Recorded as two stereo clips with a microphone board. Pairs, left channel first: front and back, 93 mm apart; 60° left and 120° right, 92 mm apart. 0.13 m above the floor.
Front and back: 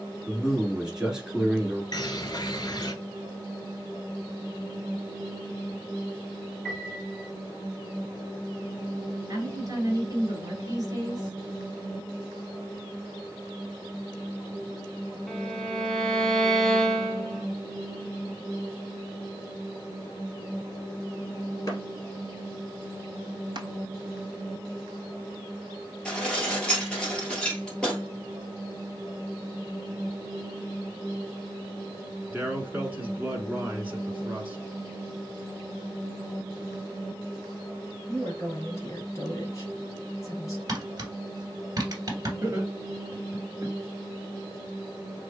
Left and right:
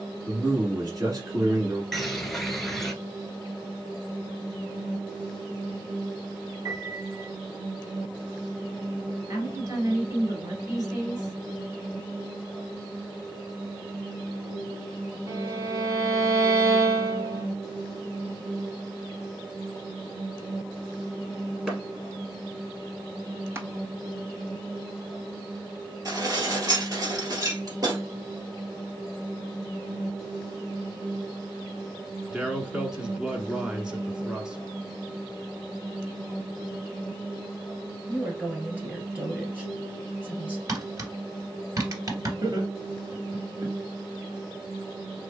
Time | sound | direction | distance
0.3 | a man speaking | 100° right | 2 m
1.9 | a bird | 25° right | 0.8 m
6.7 | a piano | 90° right | 1.9 m
9.3 | a woman speaking | 150° right | 2 m
15.3 | a violin | 80° right | 1.2 m
21.7 | a clap | 40° right | 1.8 m
23.6 | crushing | 175° right | 0.7 m
26.1 | dishes clattering | 80° right | 2 m
32.3 | a man speaking | straight behind | 1.1 m
38.1 | a woman speaking | 50° right | 2 m
40.7 | tapping | 155° right | 1.9 m
42.4 | laughter | 135° right | 2 m